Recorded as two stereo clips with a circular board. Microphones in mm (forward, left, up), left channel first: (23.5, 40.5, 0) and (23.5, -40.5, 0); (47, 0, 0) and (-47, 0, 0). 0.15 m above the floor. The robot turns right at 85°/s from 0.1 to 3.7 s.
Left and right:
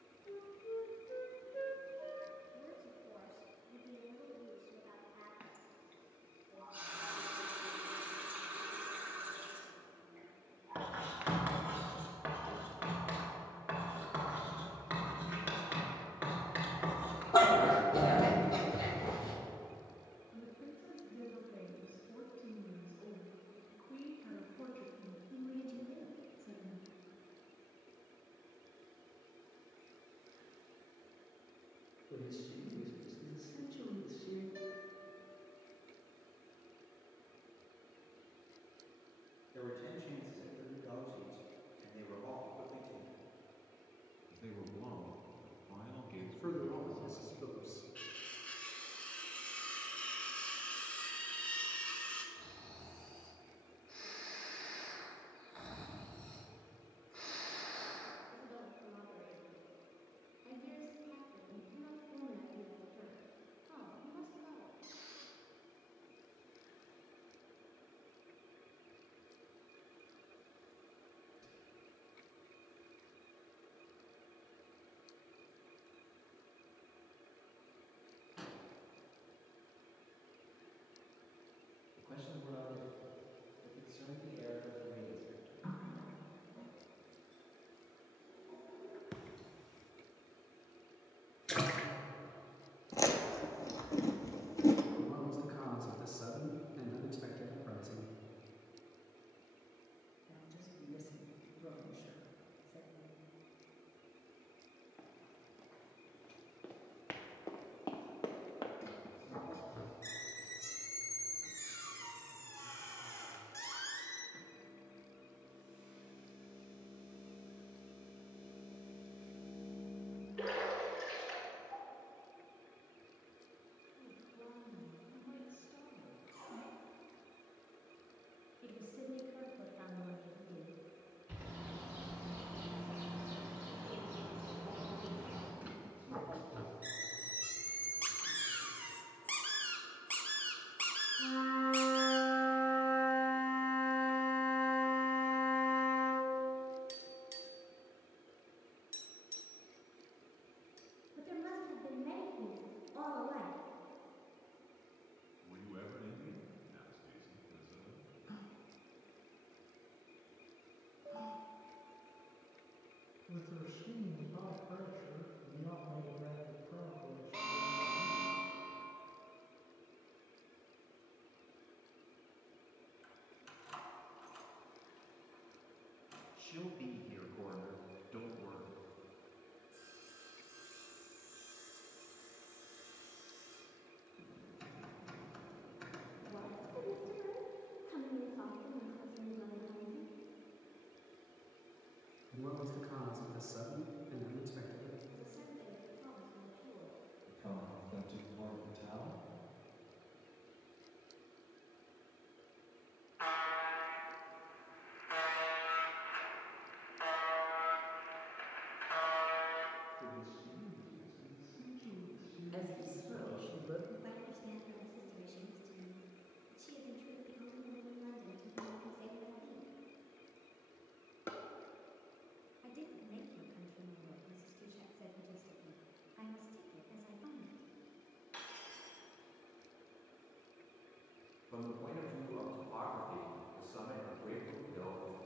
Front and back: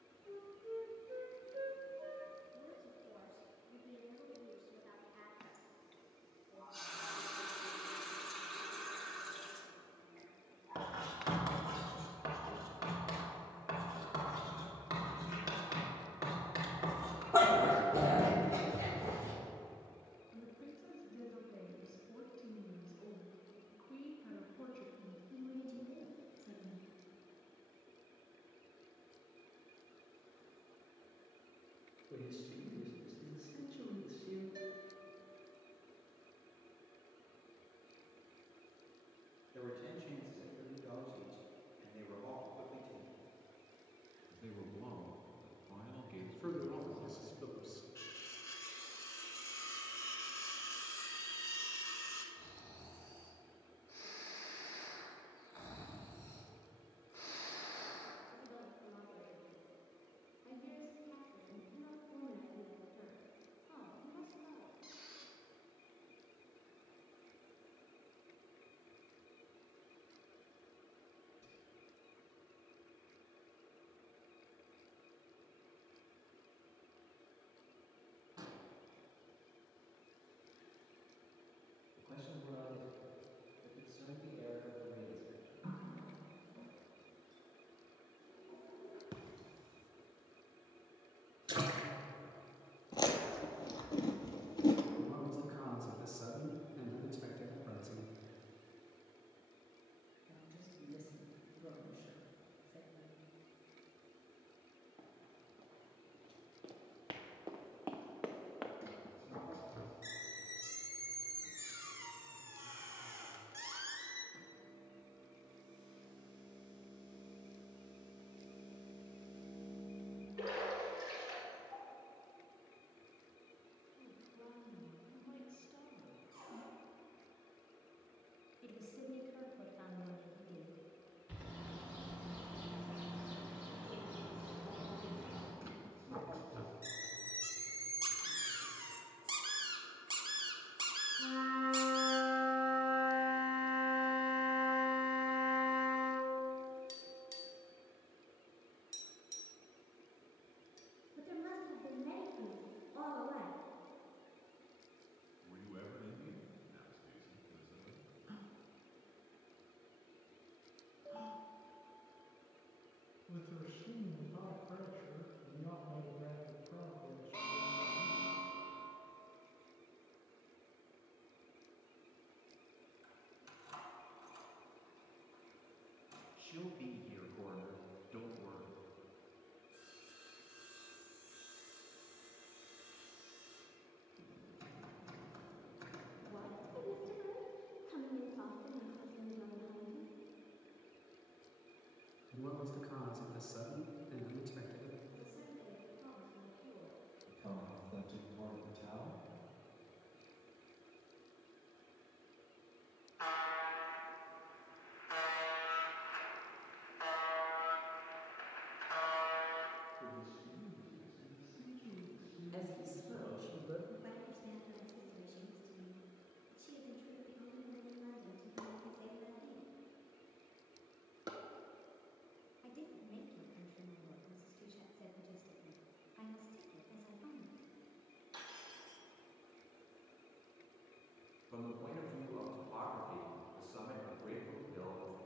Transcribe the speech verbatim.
When the Princess Desiree was fourteen years old, the Queen had her portrait painted in Raging Bull, set in What distinguishes is essentially the series. There were ten chances at fifty dollars each, and they were all quickly taken. As they were blown, the final gates further on, Missus Phillips. Isabel corroborated it. My dearest Catherine, you cannot form an idea of her. Come, you must know. The questions were not difficult, but concerned the error of the lay detector. And what was the cause of this sudden and unexpected uprising? Now just listen to the brochure, said Louis. Oh, Brownie, a white star. It was Sidney Kirkwood found the money he needed. But there must have been many pieces, all alike. Were you ever an Indian? Asked Stacy innocently. With her seemingly high pressure, the yacht might have rapid progress. She'll be here, Coroner. Don't worry. What? Said Mister Bird, coming in softly and caressing the young honeybee. And what was the cause of this sudden and unexpected? It was a scent that had come from the fjord. A common authentic part of the town? As he spoke, she looked. From what I understand, her sister is she used to be, but she is in truth the only woman in London to whom I can say what I think. I didn't make your country my lord, Missus Touchett said majestically. I must take it as I find it. From the point of view of topography, the summit of Great Blue Hill was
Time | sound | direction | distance
0.3 | a flute | 55° left | 0.9 m
2.5 | a woman speaking | 160° left | 1.6 m
5.4 | a running tap | 90° right | 0.8 m
10.8 | writing | 150° right | 1.3 m
17.3 | a dog barking | 120° left | 1.4 m
20.3 | a woman speaking | 70° left | 1.0 m
25.3 | a woman speaking | 175° left | 1.4 m
32.1 | a man speaking | 100° left | 2 m
34.5 | a guitar | 150° right | 1.7 m
39.5 | a man speaking | 110° left | 2.0 m
44.3 | a man speaking | 140° left | 1.2 m
46.2 | a man speaking | 90° left | 1.3 m
48.0 | cutlery clinking | 25° left | 0.7 m
52.4 | snoring | 25° left | 1.2 m
58.3 | a woman speaking | 40° right | 1.4 m
64.8 | a squeak | 110° right | 1.2 m
71.4 | whispering | 130° right | 2 m
78.4 | an explosion | straight behind | 0.6 m
82.0 | a man speaking | 175° right | 2.0 m
85.6 | a running tap | 160° left | 1.4 m
89.1 | a splash | 170° left | 0.7 m
92.9 | chewing | 40° left | 0.5 m
95.0 | a man speaking | 165° left | 1.6 m
100.3 | a woman speaking | 115° left | 2.5 m
105.0 | running footsteps | 175° right | 1.6 m
108.8 | a squeak | 130° left | 1.0 m
114.3 | a microwave | 165° right | 1.9 m
120.4 | a splash | 165° left | 2 m
124.0 | a woman speaking | 65° left | 1.1 m
126.3 | a cupboard door | 140° left | 2.5 m
128.6 | a woman speaking | 85° right | 1.1 m
131.3 | a bird | 130° right | 1.7 m
135.6 | a squeak | 145° right | 0.8 m
138.0 | a squeak | 155° left | 0.6 m
141.2 | a flute | 115° left | 0.7 m
146.9 | tapping | 40° right | 0.7 m
151.2 | a woman speaking | 130° right | 2 m
155.4 | a man speaking | 135° right | 1.3 m
158.3 | a gasp | 120° left | 0.5 m
161.1 | a ringtone | 80° right | 1.0 m
163.3 | a man speaking | 65° left | 1.8 m
167.3 | an alarm | 30° right | 1.8 m
173.0 | keys jangling | straight behind | 1.2 m
176.4 | a man speaking | 140° left | 1.1 m
179.7 | sawing | 115° right | 0.9 m
184.2 | typing on a keyboard | 170° left | 0.9 m
186.2 | a woman speaking | 70° left | 1.1 m
192.3 | a man speaking | 80° right | 1.3 m
195.1 | a woman speaking | 135° right | 1.5 m
197.3 | a man speaking | 135° left | 2.5 m
203.2 | a buzzer | 40° left | 1.0 m
210.0 | a man speaking | 65° left | 2 m
212.5 | a woman speaking | 160° right | 1.5 m
213.9 | a woman speaking | 135° right | 2 m
218.6 | chopping | 145° left | 0.8 m
222.6 | a woman speaking | 70° right | 1.1 m
228.3 | cutlery clinking | 155° left | 1.6 m
231.5 | a man speaking | 100° left | 1.8 m